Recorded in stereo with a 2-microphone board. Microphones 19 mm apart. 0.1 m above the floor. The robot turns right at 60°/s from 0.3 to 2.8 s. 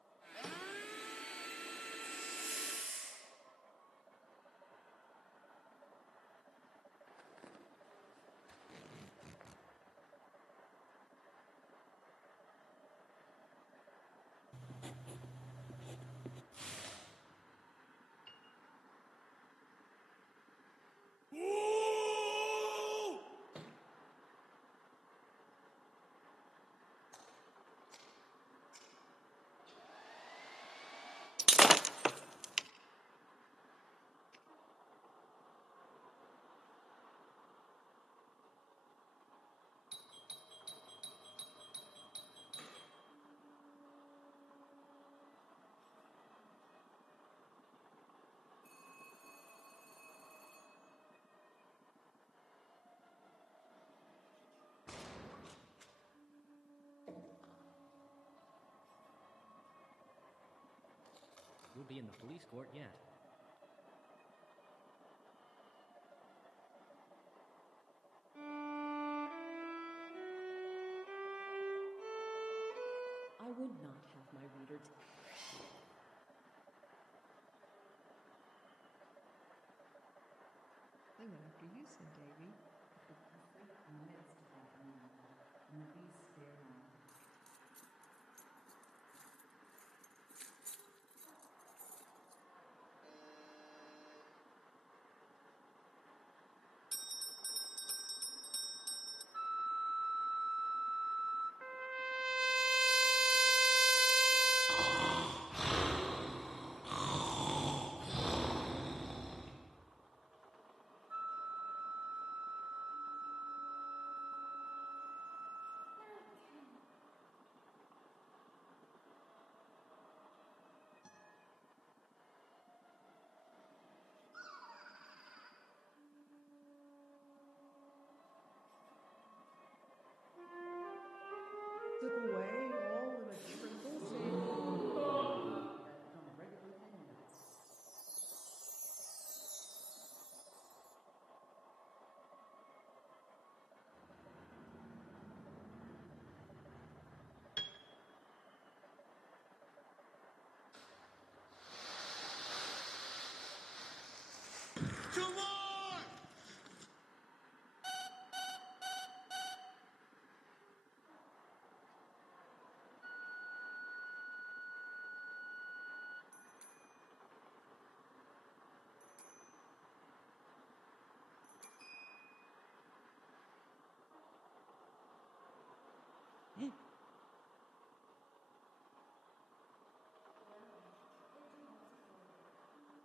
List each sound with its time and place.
0.4 s a snare drum: 15° left (ahead or behind), 3.5 m; by 0.6 s 5° left (ahead or behind), 3.5 m
2.0 s a hiss: 145° right, 4.5 m; by 3.2 s 95° right, 4.5 m
7.1 s footsteps: 50° right (ahead or behind), 4 m; by 9.5 s 30° right (ahead or behind), 6 m
8.5 s tape being pulled: 30° left (ahead or behind), 1.3 m
14.5 s writing: 30° left (ahead or behind), 1.1 m
16.5 s tearing paper: 60° left (ahead or behind), 5.5 m
18.3 s a piano: 50° left (ahead or behind), 1.8 m
21.3 s a scream: centre (ahead or behind), 1.5 m
23.6 s a thud: 65° right (ahead or behind), 1.7 m
27.1 s a splash: centre (ahead or behind), 5.5 m
29.6 s a hair dryer: 30° left (ahead or behind), 4.5 m
31.4 s breaking glass: 25° right (ahead or behind), 0.5 m
34.3 s a finger snap: 25° right (ahead or behind), 0.9 m
39.9 s a doorbell: 35° right (ahead or behind), 2.5 m
42.6 s hammering: 65° left (ahead or behind), 8.5 m
48.6 s a phone ringing: 15° right (ahead or behind), 8 m
54.9 s a gunshot: 10° right (ahead or behind), 2.5 m
57.1 s dripping: 70° left (ahead or behind), 5.5 m
61.7 s a man speaking: 10° right (ahead or behind), 1.1 m
68.3 s a violin: 75° right (ahead or behind), 1.3 m
73.4 s a woman speaking: 5° left (ahead or behind), 2.5 m
75.0 s a zipper: 55° right (ahead or behind), 7 m
81.2 s a woman speaking: 30° left (ahead or behind), 2 m
83.3 s a woman speaking: centre (ahead or behind), 9.5 m
87.1 s keys jangling: 30° left (ahead or behind), 1.1 m
93.0 s a buzzer: 55° right (ahead or behind), 9 m
96.9 s a bell: 5° right (ahead or behind), 1.7 m
99.3 s a flute: 20° right (ahead or behind), 1.0 m
101.6 s a trumpet: 30° right (ahead or behind), 0.8 m
104.7 s snoring: 5° left (ahead or behind), 6.5 m
111.1 s a flute: 70° right (ahead or behind), 1.7 m
116.0 s a child speaking: 80° right, 6 m
121.0 s a guitar: 45° right (ahead or behind), 4 m
124.3 s laughter: 60° right (ahead or behind), 5 m
130.4 s a flute: 20° left (ahead or behind), 7 m
132.0 s a woman speaking: centre (ahead or behind), 2 m
133.3 s a gasp: 65° left (ahead or behind), 6 m
135.8 s a woman speaking: 70° left (ahead or behind), 6 m
137.3 s a chime: 25° right (ahead or behind), 1.8 m
143.9 s a sliding door: 15° right (ahead or behind), 7 m
147.6 s a piano: 75° left (ahead or behind), 1.1 m
150.7 s crumpling: 50° left (ahead or behind), 7.5 m
154.8 s a shout: 10° left (ahead or behind), 1.1 m
157.8 s an alarm clock: 10° left (ahead or behind), 1.0 m
163.0 s a flute: 35° left (ahead or behind), 0.9 m
166.3 s a bicycle bell: 45° right (ahead or behind), 2.5 m
171.8 s a clink: 35° left (ahead or behind), 7.5 m
176.6 s breathing: 45° left (ahead or behind), 0.7 m
180.4 s a woman speaking: 5° left (ahead or behind), 9 m